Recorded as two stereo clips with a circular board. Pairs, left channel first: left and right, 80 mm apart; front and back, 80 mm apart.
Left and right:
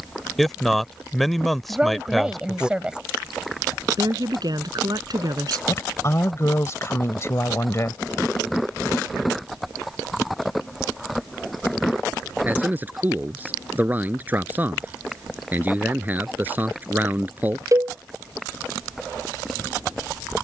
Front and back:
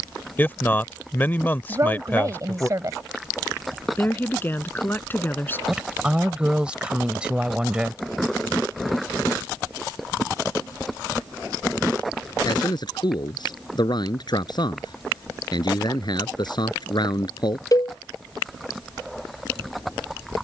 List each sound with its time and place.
0.4 s a man speaking: 5° left
1.7 s a woman speaking: 160° right
4.0 s a woman speaking: 65° right
5.7 s a woman speaking: 110° left
12.4 s a man speaking: 25° right
17.7 s a cowbell: 40° right